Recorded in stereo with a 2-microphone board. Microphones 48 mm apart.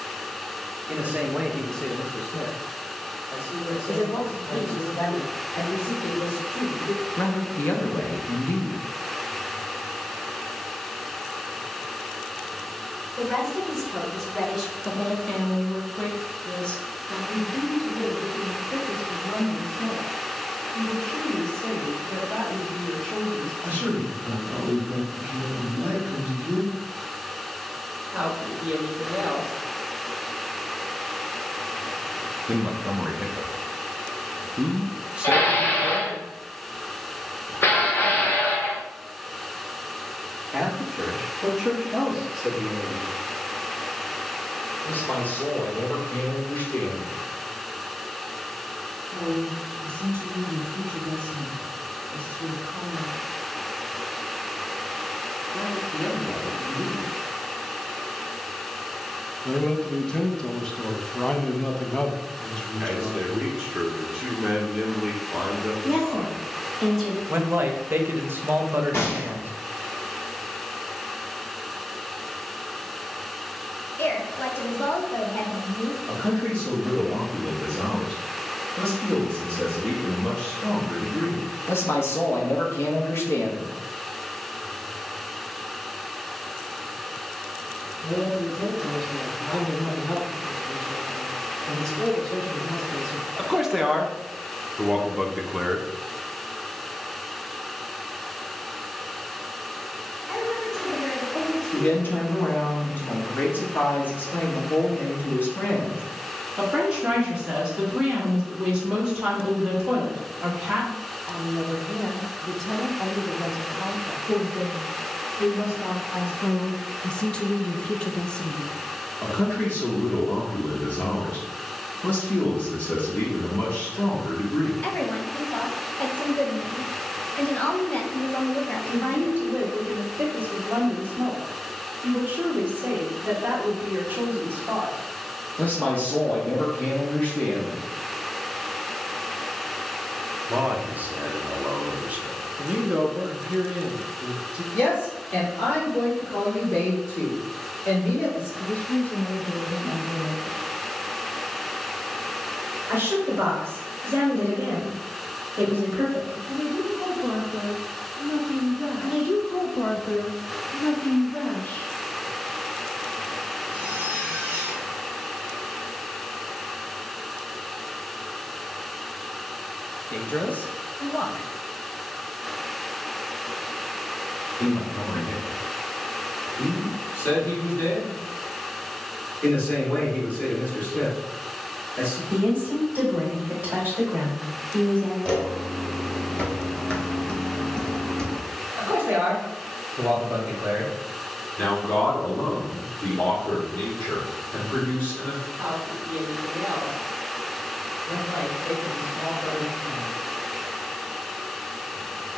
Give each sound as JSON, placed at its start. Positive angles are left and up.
{"t": 0.9, "sound": "a man speaking", "side_deg": -30, "distance_m": 0.9}
{"t": 3.9, "sound": "a woman speaking", "side_deg": 65, "distance_m": 1.0}
{"t": 7.2, "sound": "a man speaking", "side_deg": 40, "distance_m": 0.7}
{"t": 13.2, "sound": "a woman speaking", "side_deg": 5, "distance_m": 1.0}
{"t": 14.8, "sound": "a woman speaking", "side_deg": 20, "distance_m": 0.9}
{"t": 17.3, "sound": "a woman speaking", "side_deg": 15, "distance_m": 1.5}
{"t": 23.6, "sound": "a man speaking", "side_deg": -35, "distance_m": 1.8}
{"t": 28.1, "sound": "a woman speaking", "side_deg": -10, "distance_m": 1.2}
{"t": 32.5, "sound": "a man speaking", "side_deg": -20, "distance_m": 0.6}
{"t": 35.2, "sound": "dishes clattering", "side_deg": 55, "distance_m": 1.0}
{"t": 40.5, "sound": "a man speaking", "side_deg": -10, "distance_m": 1.4}
{"t": 44.8, "sound": "a man speaking", "side_deg": 40, "distance_m": 1.2}
{"t": 49.1, "sound": "a woman speaking", "side_deg": -50, "distance_m": 1.5}
{"t": 55.5, "sound": "a man speaking", "side_deg": 15, "distance_m": 0.9}
{"t": 59.5, "sound": "a man speaking", "side_deg": 15, "distance_m": 0.5}
{"t": 62.8, "sound": "a man speaking", "side_deg": -5, "distance_m": 0.8}
{"t": 65.8, "sound": "a woman speaking", "side_deg": 0, "distance_m": 1.4}
{"t": 67.3, "sound": "a man speaking", "side_deg": -50, "distance_m": 0.6}
{"t": 68.9, "sound": "a gunshot", "side_deg": 40, "distance_m": 2.0}
{"t": 74.0, "sound": "a woman speaking", "side_deg": 50, "distance_m": 0.8}
{"t": 76.1, "sound": "a man speaking", "side_deg": 0, "distance_m": 1.1}
{"t": 81.7, "sound": "a man speaking", "side_deg": 60, "distance_m": 0.9}
{"t": 88.0, "sound": "a man speaking", "side_deg": 10, "distance_m": 1.8}
{"t": 93.4, "sound": "a man speaking", "side_deg": -10, "distance_m": 0.6}
{"t": 100.3, "sound": "a woman speaking", "side_deg": 0, "distance_m": 2.0}
{"t": 101.7, "sound": "a woman speaking", "side_deg": 45, "distance_m": 1.2}
{"t": 106.6, "sound": "a woman speaking", "side_deg": -20, "distance_m": 1.5}
{"t": 111.3, "sound": "a woman speaking", "side_deg": 5, "distance_m": 0.7}
{"t": 114.3, "sound": "a woman speaking", "side_deg": 30, "distance_m": 1.5}
{"t": 116.4, "sound": "a woman speaking", "side_deg": 20, "distance_m": 0.5}
{"t": 119.2, "sound": "a man speaking", "side_deg": 35, "distance_m": 0.9}
{"t": 124.8, "sound": "a woman speaking", "side_deg": 35, "distance_m": 0.7}
{"t": 128.9, "sound": "a woman speaking", "side_deg": -35, "distance_m": 1.0}
{"t": 135.6, "sound": "a man speaking", "side_deg": 30, "distance_m": 0.7}
{"t": 140.5, "sound": "a man speaking", "side_deg": -35, "distance_m": 0.7}
{"t": 142.6, "sound": "a man speaking", "side_deg": -25, "distance_m": 0.5}
{"t": 144.7, "sound": "a woman speaking", "side_deg": 40, "distance_m": 2.0}
{"t": 148.6, "sound": "a woman speaking", "side_deg": 35, "distance_m": 0.6}
{"t": 152.9, "sound": "a woman speaking", "side_deg": -50, "distance_m": 1.9}
{"t": 156.5, "sound": "a woman speaking", "side_deg": -10, "distance_m": 1.0}
{"t": 159.0, "sound": "a woman speaking", "side_deg": 35, "distance_m": 0.5}
{"t": 163.7, "sound": "a zipper", "side_deg": -30, "distance_m": 1.6}
{"t": 170.1, "sound": "a man speaking", "side_deg": 40, "distance_m": 0.6}
{"t": 174.6, "sound": "a man speaking", "side_deg": 55, "distance_m": 1.6}
{"t": 179.4, "sound": "a man speaking", "side_deg": 35, "distance_m": 1.6}
{"t": 182.3, "sound": "a woman speaking", "side_deg": -35, "distance_m": 1.6}
{"t": 185.2, "sound": "footsteps", "side_deg": 20, "distance_m": 1.6}
{"t": 188.8, "sound": "a man speaking", "side_deg": -40, "distance_m": 1.8}
{"t": 191.6, "sound": "a man speaking", "side_deg": 40, "distance_m": 2.0}
{"t": 195.6, "sound": "a woman speaking", "side_deg": -30, "distance_m": 1.0}
{"t": 198.1, "sound": "a man speaking", "side_deg": 55, "distance_m": 1.9}